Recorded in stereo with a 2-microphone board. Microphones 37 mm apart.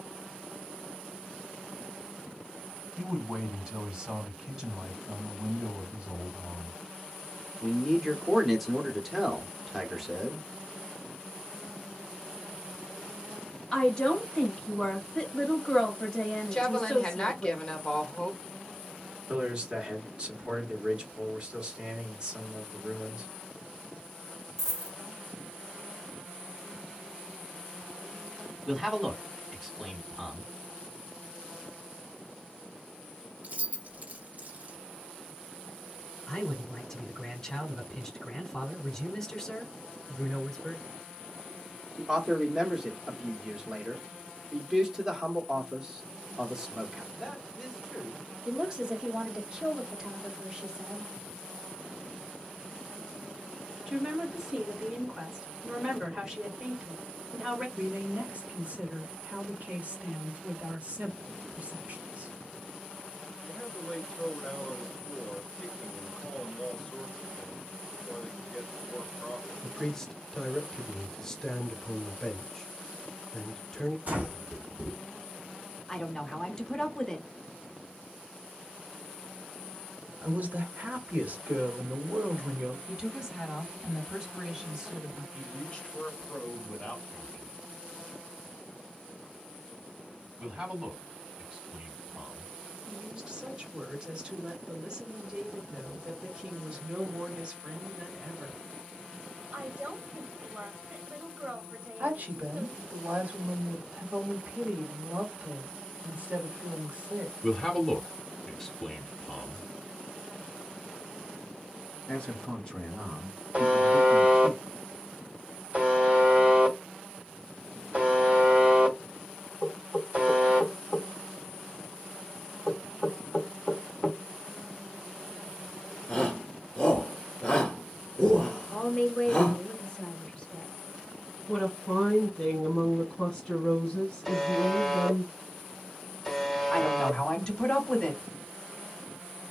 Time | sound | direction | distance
3.0 | a man speaking | 10° right (ahead or behind) | 2.5 m
7.6 | a man speaking | centre (ahead or behind) | 0.7 m
13.7 | a woman speaking | 20° left (ahead or behind) | 1.8 m
16.5 | a woman speaking | 20° left (ahead or behind) | 0.9 m
19.3 | a man speaking | 25° right (ahead or behind) | 1.4 m
24.6 | a dropped coin | 10° right (ahead or behind) | 2 m
28.7 | a man speaking | 5° right (ahead or behind) | 2.5 m
33.4 | keys jangling | 40° right (ahead or behind) | 1.0 m
36.3 | a man speaking | 20° left (ahead or behind) | 1.0 m
42.0 | a man speaking | 15° right (ahead or behind) | 1.0 m
47.1 | a man speaking | 5° right (ahead or behind) | 1.3 m
48.5 | a woman speaking | 20° right (ahead or behind) | 1.1 m
53.9 | a woman speaking | 5° right (ahead or behind) | 1.9 m
57.8 | a man speaking | 40° right (ahead or behind) | 1.5 m
63.4 | a man speaking | 15° left (ahead or behind) | 1.9 m
69.6 | a man speaking | 10° left (ahead or behind) | 0.8 m
74.1 | breathing | 45° right (ahead or behind) | 1.9 m
75.9 | a woman speaking | 15° left (ahead or behind) | 0.7 m
80.2 | a man speaking | 45° right (ahead or behind) | 1.4 m
82.9 | a woman speaking | 20° right (ahead or behind) | 2.5 m
85.3 | a man speaking | 20° left (ahead or behind) | 2 m
90.4 | a man speaking | 10° right (ahead or behind) | 2.5 m
92.9 | a woman speaking | 25° right (ahead or behind) | 1.4 m
99.5 | a woman speaking | 35° right (ahead or behind) | 1.7 m
102.0 | a woman speaking | 45° right (ahead or behind) | 1.4 m
107.4 | a man speaking | 15° left (ahead or behind) | 0.8 m
112.1 | a man speaking | 30° left (ahead or behind) | 1.6 m
113.5 | a buzzer | 40° right (ahead or behind) | 1.7 m
119.6 | knocking | 25° left (ahead or behind) | 0.6 m
126.1 | a shout | 20° left (ahead or behind) | 0.9 m
128.7 | a woman speaking | 30° left (ahead or behind) | 0.8 m
131.5 | a woman speaking | 25° left (ahead or behind) | 1.5 m
134.2 | a buzzer | centre (ahead or behind) | 0.8 m
136.7 | a woman speaking | 15° left (ahead or behind) | 1.9 m